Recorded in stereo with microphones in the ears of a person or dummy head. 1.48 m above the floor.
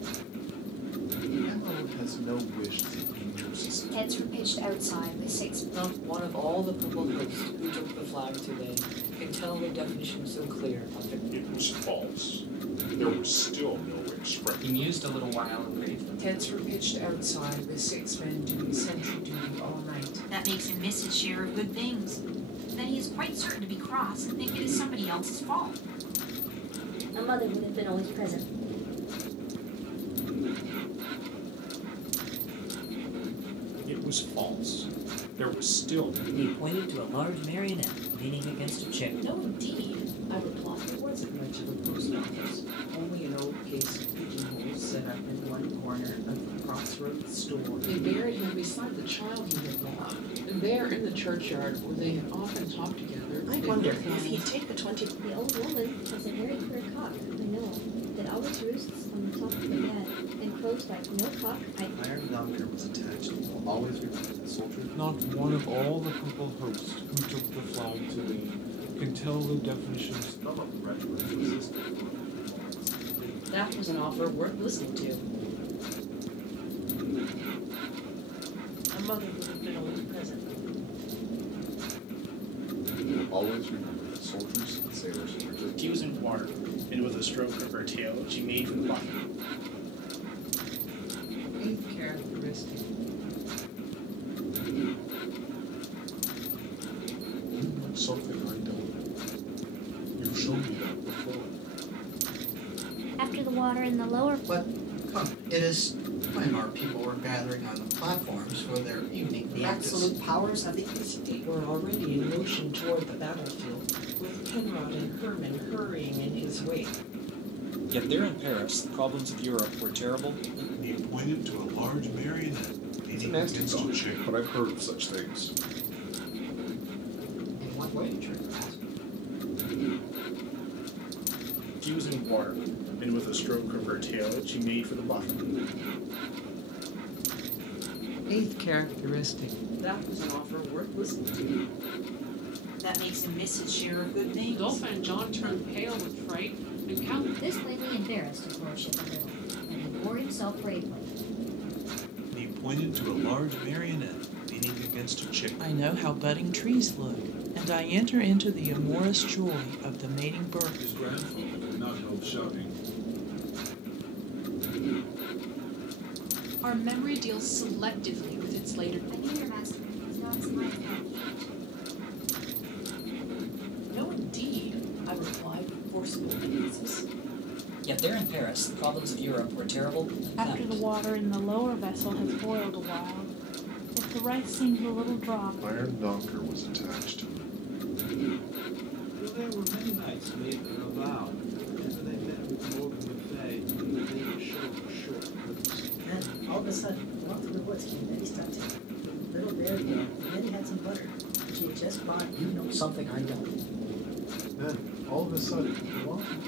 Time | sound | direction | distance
1.4 | a man speaking | 45° left (ahead or behind) | 1.3 m
3.9 | a woman speaking | 20° left (ahead or behind) | 1.2 m
5.7 | a man speaking | 5° right (ahead or behind) | 1.8 m
11.3 | a man speaking | 10° left (ahead or behind) | 1.4 m
14.6 | a man speaking | 40° right (ahead or behind) | 2.5 m
16.2 | a woman speaking | 55° left (ahead or behind) | 2 m
20.3 | a woman speaking | 5° right (ahead or behind) | 2.5 m
27.1 | a woman speaking | 35° right (ahead or behind) | 0.8 m
33.9 | a man speaking | 70° right (ahead or behind) | 0.7 m
36.3 | a man speaking | 40° left (ahead or behind) | 0.6 m
39.2 | a woman speaking | 50° left (ahead or behind) | 1.5 m
40.9 | a woman speaking | 50° left (ahead or behind) | 1.2 m
47.9 | a woman speaking | 10° left (ahead or behind) | 1.5 m
53.5 | a woman speaking | 40° right (ahead or behind) | 0.8 m
55.2 | a woman speaking | 30° right (ahead or behind) | 0.8 m
62.0 | a man speaking | 60° right (ahead or behind) | 1.4 m
63.4 | a man speaking | 40° left (ahead or behind) | 1.7 m
65.0 | a man speaking | 15° right (ahead or behind) | 0.7 m
70.4 | a man speaking | 70° left (ahead or behind) | 1.8 m
73.5 | a woman speaking | 30° left (ahead or behind) | 1.3 m
78.9 | a woman speaking | 5° right (ahead or behind) | 1.2 m
83.0 | a man speaking | 30° left (ahead or behind) | 0.9 m
85.8 | a man speaking | 55° right (ahead or behind) | 1.1 m
91.6 | a man speaking | 50° right (ahead or behind) | 2.5 m
97.5 | a man speaking | 25° right (ahead or behind) | 1.7 m
103.2 | a woman speaking | 45° right (ahead or behind) | 0.6 m
104.5 | a man speaking | 15° right (ahead or behind) | 2.5 m
109.5 | a man speaking | 50° left (ahead or behind) | 1.9 m
110.9 | a woman speaking | 20° left (ahead or behind) | 1.6 m
117.9 | a man speaking | 30° right (ahead or behind) | 0.7 m
120.8 | a man speaking | 70° left (ahead or behind) | 1.4 m
123.1 | a man speaking | 35° right (ahead or behind) | 0.6 m
127.6 | a man speaking | 70° left (ahead or behind) | 1.6 m
131.8 | a man speaking | 65° left (ahead or behind) | 0.8 m
138.3 | a man speaking | 70° left (ahead or behind) | 0.5 m
139.8 | a woman speaking | 50° left (ahead or behind) | 1.1 m
142.8 | a woman speaking | 55° left (ahead or behind) | 1.9 m
144.5 | a woman speaking | 5° left (ahead or behind) | 1.4 m
147.4 | a woman speaking | 15° left (ahead or behind) | 0.8 m
152.3 | a man speaking | 60° right (ahead or behind) | 0.8 m
155.6 | a woman speaking | 40° right (ahead or behind) | 0.5 m
160.8 | a man speaking | 65° left (ahead or behind) | 1.6 m
166.6 | a woman speaking | 75° right (ahead or behind) | 0.9 m
169.1 | a woman speaking | 55° left (ahead or behind) | 2 m
173.9 | a woman speaking | 60° left (ahead or behind) | 2.5 m
177.8 | a man speaking | 25° left (ahead or behind) | 1.4 m
180.4 | a woman speaking | 5° left (ahead or behind) | 0.5 m
185.6 | a man speaking | 10° right (ahead or behind) | 0.9 m
189.2 | a man speaking | 10° left (ahead or behind) | 2 m
196.1 | a man speaking | 60° left (ahead or behind) | 1.3 m
202.4 | a man speaking | 10° left (ahead or behind) | 0.9 m
204.6 | a man speaking | 15° left (ahead or behind) | 1.1 m